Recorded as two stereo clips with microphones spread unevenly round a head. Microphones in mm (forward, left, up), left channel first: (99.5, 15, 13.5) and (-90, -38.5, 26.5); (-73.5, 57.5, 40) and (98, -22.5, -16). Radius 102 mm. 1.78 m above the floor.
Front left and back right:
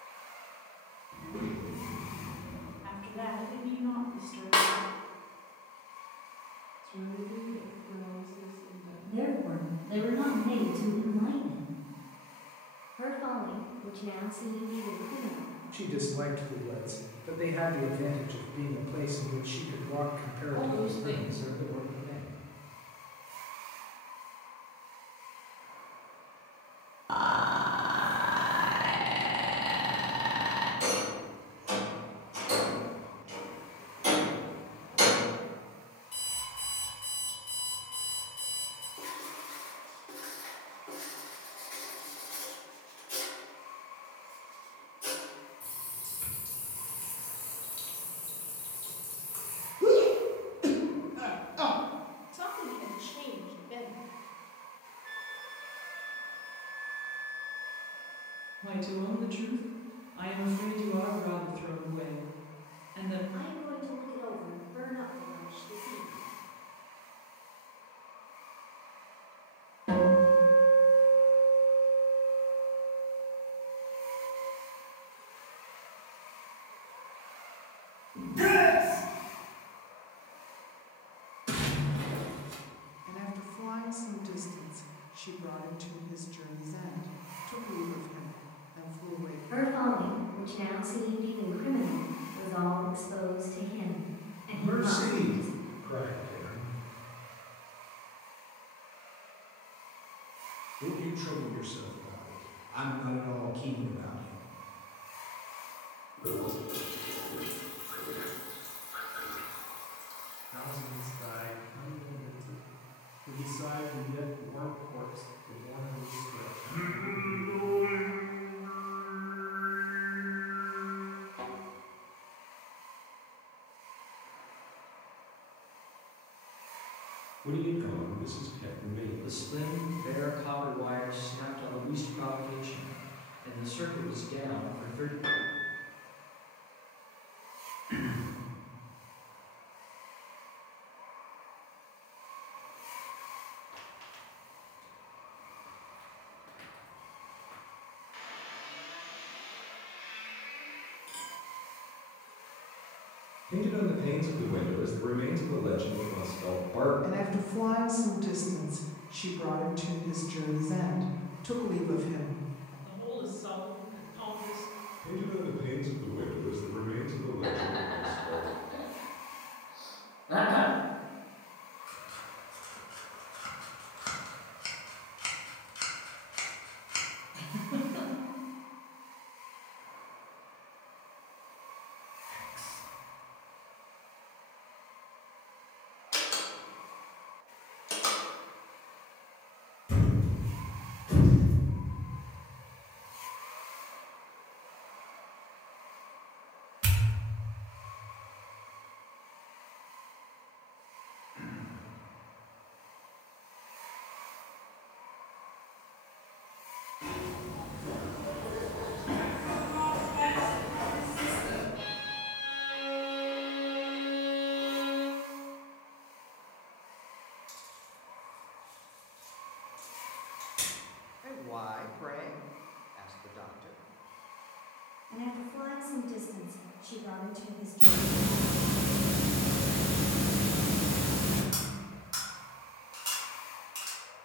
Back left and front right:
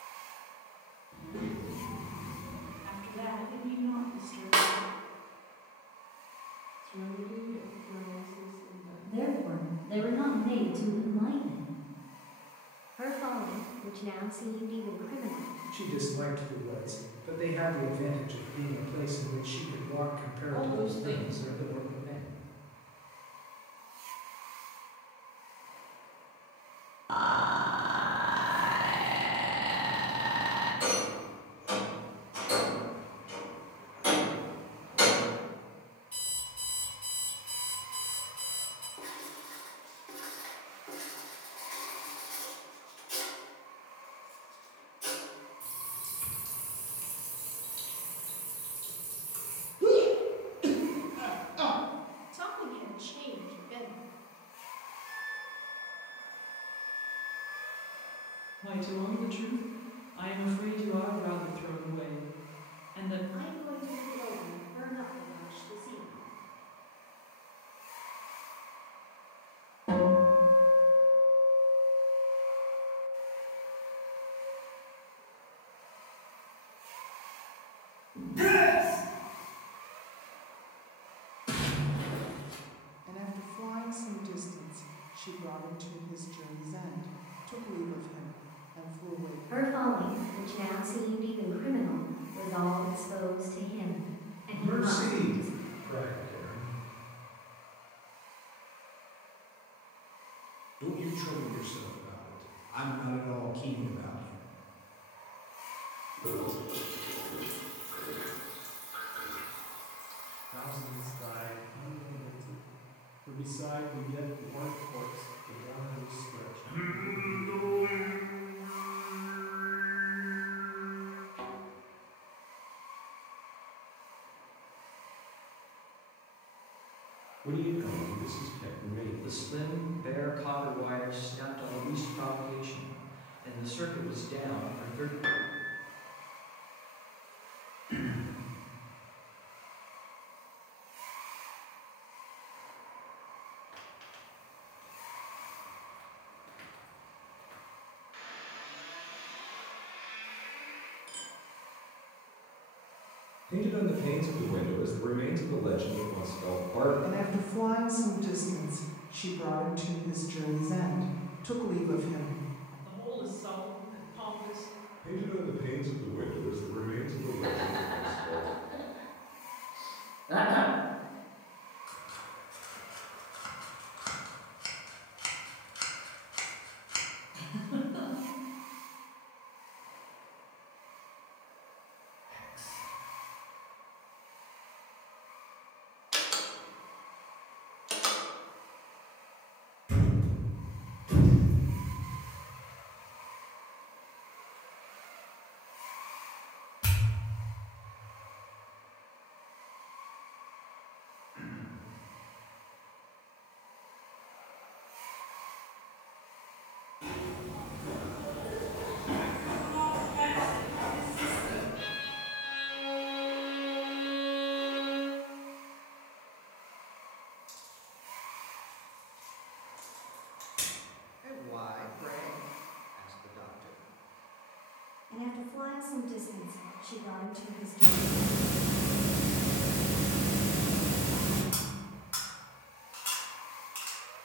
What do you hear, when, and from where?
1.1 s a child speaking: 85° right, 0.9 m; by 2.7 s 120° right, 1.6 m
2.8 s a woman speaking: 85° right, 1.1 m
4.5 s a snare drum: 5° right, 0.6 m
6.8 s a woman speaking: 120° right, 1.6 m
9.1 s a woman speaking: 125° right, 1.0 m
13.0 s a woman speaking: 80° left, 0.7 m
15.7 s a man speaking: 90° right, 0.8 m
20.5 s a man speaking: 65° left, 1.6 m
27.1 s a rattle: 95° right, 0.6 m
30.8 s a rattle: 110° right, 1.3 m
36.1 s an alarm clock: 80° left, 1.6 m
39.0 s writing: 95° left, 1.5 m
45.6 s a running tap: 65° right, 0.8 m
49.8 s a shout: 90° right, 0.6 m
52.3 s a woman speaking: 40° right, 0.6 m
55.0 s a flute: 175° right, 0.7 m
58.6 s a woman speaking: 170° left, 0.7 m
63.3 s a woman speaking: 105° left, 1.3 m
69.9 s a guitar: 135° right, 1.1 m
78.2 s a shout: 105° right, 1.2 m
81.5 s a splash: 150° right, 0.6 m
83.0 s a woman speaking: 45° left, 0.5 m
89.5 s a woman speaking: 60° left, 1.6 m
94.5 s a man speaking: 125° right, 1.8 m
100.8 s a man speaking: 150° left, 0.7 m
106.2 s a toilet flushing: 35° left, 1.0 m
110.5 s a man speaking: 40° left, 1.5 m
116.7 s singing: 130° right, 1.4 m
121.3 s a thud: 170° right, 1.1 m
127.4 s a man speaking: 115° right, 1.0 m
129.2 s a man speaking: 60° left, 1.4 m
135.2 s a piano: 85° left, 1.0 m
137.9 s throat clearing: 140° right, 0.8 m
143.7 s footsteps: 140° right, 2.0 m; by 147.6 s 80° left, 2.5 m
148.1 s a squeak: 35° left, 1.3 m
151.1 s a clink: 10° right, 0.8 m
153.5 s a man speaking: 90° left, 1.3 m
157.0 s a woman speaking: 110° left, 0.7 m
162.8 s a woman speaking: 50° left, 1.4 m
165.0 s a man speaking: 105° right, 1.9 m
167.4 s laughter: 50° left, 1.4 m
171.9 s scissors: 85° left, 0.6 m
177.3 s a giggle: 105° right, 1.0 m
182.3 s whispering: 135° right, 0.7 m
186.1 s a door slam: 85° left, 0.6 m
189.9 s a thud: 20° right, 1.2 m
196.8 s a pop: 135° right, 0.6 m
201.3 s throat clearing: 90° left, 1.5 m
207.0 s a zipper: 85° right, 1.9 m
211.7 s a violin: 85° left, 2.0 m
217.5 s a pop: 160° left, 1.3 m
221.2 s a man speaking: 70° right, 0.5 m
225.1 s a woman speaking: 90° left, 1.1 m
227.8 s a hiss: 105° right, 0.8 m
231.5 s cutlery clinking: 165° left, 0.9 m